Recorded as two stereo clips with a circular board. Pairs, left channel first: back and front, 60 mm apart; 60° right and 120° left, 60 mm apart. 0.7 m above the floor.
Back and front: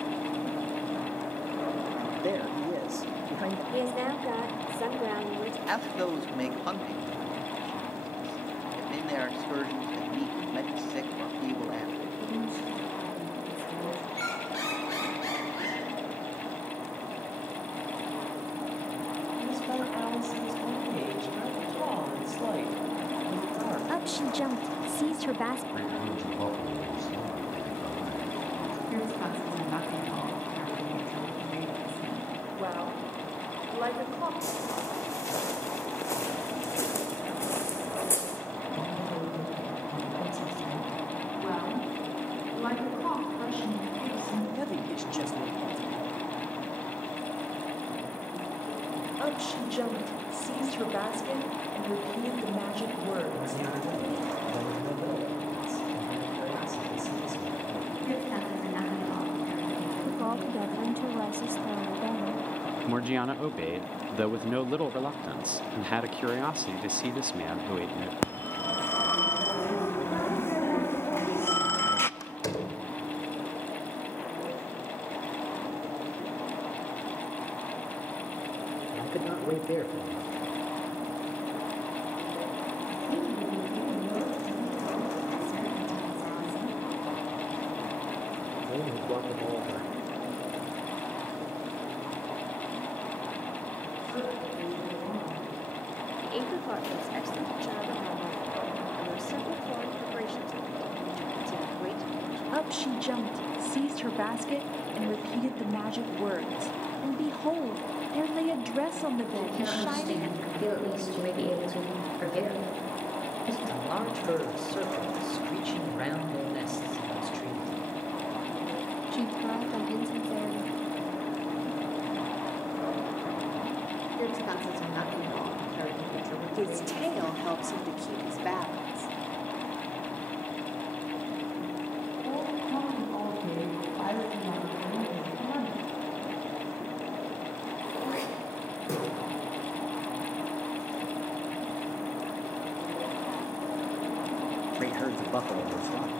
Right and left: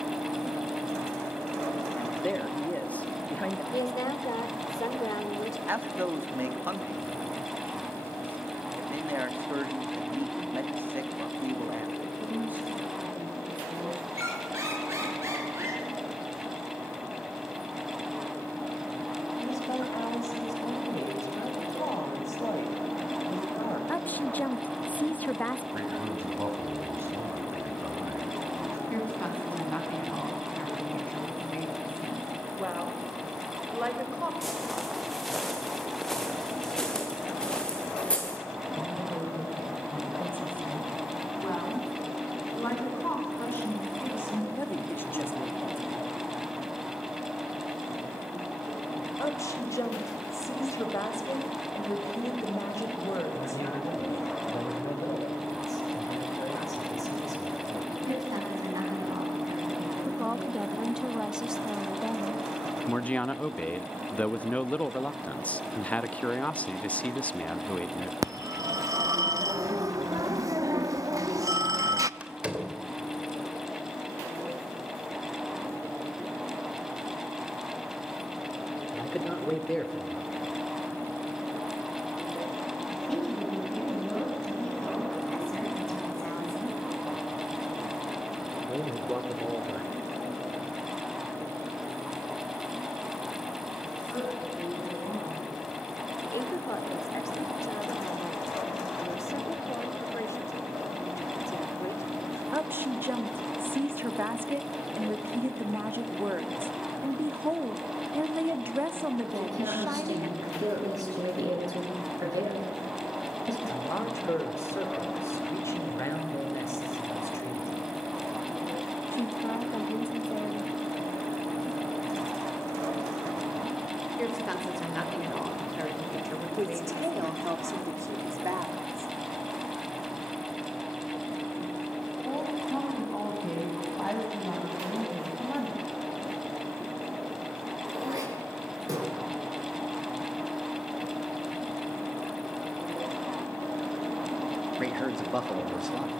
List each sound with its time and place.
2.0 s a man speaking: straight ahead, 1.4 m
3.7 s a woman speaking: 50° right, 2 m
5.7 s a man speaking: 75° left, 1.3 m
12.0 s a woman speaking: 55° left, 6 m
14.1 s a squeak: 160° left, 10 m
19.4 s a woman speaking: 95° right, 5 m
23.9 s a woman speaking: 90° right, 0.7 m
25.7 s a man speaking: 170° left, 5 m
28.9 s a woman speaking: 125° right, 6 m
32.5 s a woman speaking: 50° left, 4 m
34.4 s footsteps: 150° right, 5.5 m; by 38.4 s 130° right, 3.5 m
38.7 s a woman speaking: 175° left, 4 m
41.4 s a woman speaking: 115° right, 8.5 m
44.5 s a man speaking: 105° right, 1.7 m
49.2 s a woman speaking: 95° right, 3.5 m
53.3 s a man speaking: 40° right, 4.5 m
58.0 s a woman speaking: 125° left, 5 m
60.1 s a woman speaking: 45° left, 0.9 m
62.9 s a man speaking: 35° right, 0.5 m
68.2 s a phone ringing: 135° left, 0.7 m
72.2 s a door slam: 170° right, 2 m
78.9 s a man speaking: 135° right, 1.8 m
82.9 s a woman speaking: 140° right, 7.5 m
88.7 s a man speaking: 40° left, 1.7 m
94.0 s a woman speaking: 120° right, 8.5 m
96.2 s a woman speaking: 100° right, 1.5 m
102.5 s a woman speaking: 75° left, 1.4 m
109.3 s a woman speaking: 105° left, 9 m
113.7 s a man speaking: 100° right, 3.5 m
119.1 s a woman speaking: 100° right, 1.7 m
124.2 s a woman speaking: 155° right, 3 m
126.6 s a woman speaking: 90° left, 1.9 m
132.2 s a woman speaking: 145° right, 4.5 m
137.8 s throat clearing: 140° left, 9.5 m
144.8 s a man speaking: 165° right, 1.5 m